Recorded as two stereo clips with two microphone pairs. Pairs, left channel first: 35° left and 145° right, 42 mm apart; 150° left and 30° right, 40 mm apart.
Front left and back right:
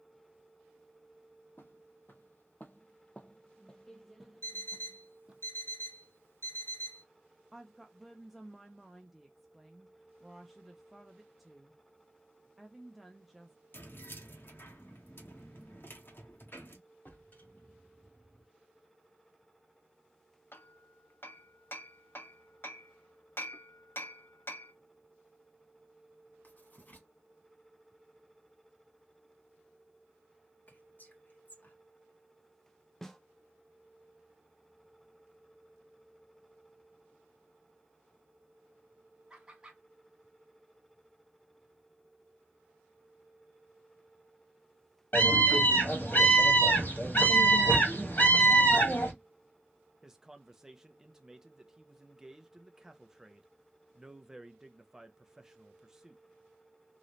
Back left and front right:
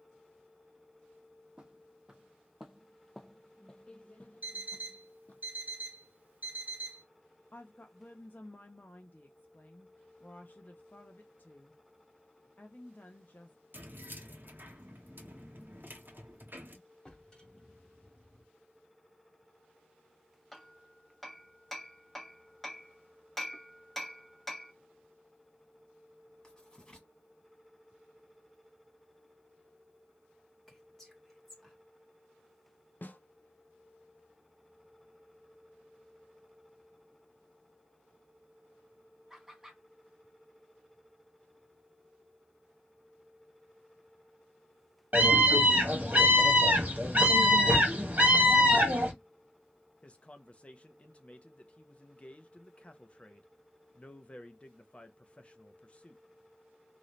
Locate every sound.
1.6 s footsteps: 30° left, 1.5 m; by 5.4 s 155° left, 1.2 m
4.4 s an alarm clock: 15° left, 1.7 m
7.5 s a woman speaking: 125° left, 0.5 m
13.7 s keys jangling: 5° left, 0.9 m
17.1 s a drawer: 75° left, 1.7 m
20.5 s hammering: 60° left, 0.8 m
26.4 s writing: 75° left, 2 m
30.7 s whispering: 65° left, 1.9 m
33.0 s a snare drum: 115° left, 0.5 m
39.3 s laughter: 100° right, 0.8 m
45.1 s a scream: 5° left, 1.6 m
50.0 s a man speaking: 150° left, 0.6 m